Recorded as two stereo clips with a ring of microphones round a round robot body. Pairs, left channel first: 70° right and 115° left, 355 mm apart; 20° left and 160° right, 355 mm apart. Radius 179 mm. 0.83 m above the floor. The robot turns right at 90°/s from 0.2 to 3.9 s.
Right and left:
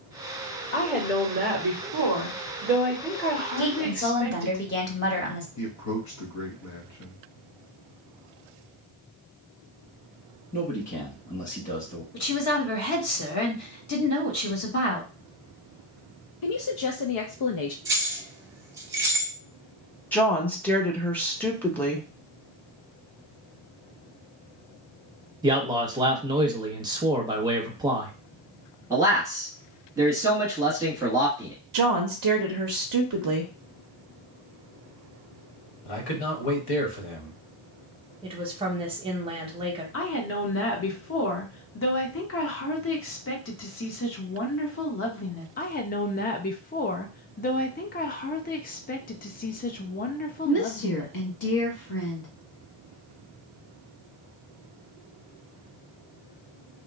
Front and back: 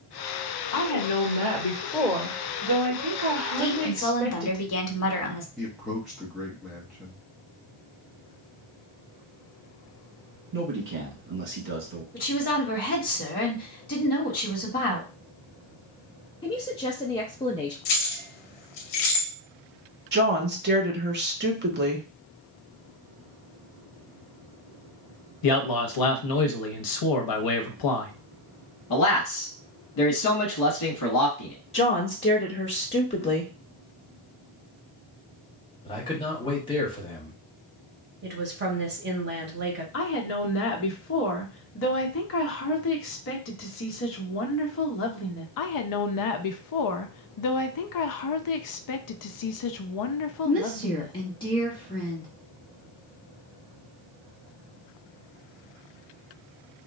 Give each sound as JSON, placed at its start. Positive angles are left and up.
{"t": 0.7, "sound": "a woman speaking", "azimuth_deg": -10, "distance_m": 1.8}
{"t": 3.6, "sound": "a woman speaking", "azimuth_deg": -45, "distance_m": 1.2}
{"t": 5.6, "sound": "a man speaking", "azimuth_deg": -70, "distance_m": 0.9}
{"t": 10.5, "sound": "a man speaking", "azimuth_deg": -135, "distance_m": 1.5}
{"t": 12.1, "sound": "a woman speaking", "azimuth_deg": -40, "distance_m": 1.3}
{"t": 16.4, "sound": "a woman speaking", "azimuth_deg": -55, "distance_m": 0.5}
{"t": 17.9, "sound": "keys jangling", "azimuth_deg": 30, "distance_m": 0.8}
{"t": 20.1, "sound": "a woman speaking", "azimuth_deg": -150, "distance_m": 0.8}
{"t": 25.4, "sound": "a man speaking", "azimuth_deg": 35, "distance_m": 0.8}
{"t": 28.9, "sound": "a man speaking", "azimuth_deg": 35, "distance_m": 1.1}
{"t": 31.7, "sound": "a woman speaking", "azimuth_deg": 95, "distance_m": 0.6}
{"t": 35.9, "sound": "a man speaking", "azimuth_deg": -55, "distance_m": 1.4}
{"t": 38.2, "sound": "a woman speaking", "azimuth_deg": 175, "distance_m": 1.0}
{"t": 39.9, "sound": "a woman speaking", "azimuth_deg": -20, "distance_m": 1.0}
{"t": 45.6, "sound": "a woman speaking", "azimuth_deg": -5, "distance_m": 0.5}
{"t": 50.5, "sound": "a woman speaking", "azimuth_deg": -55, "distance_m": 1.6}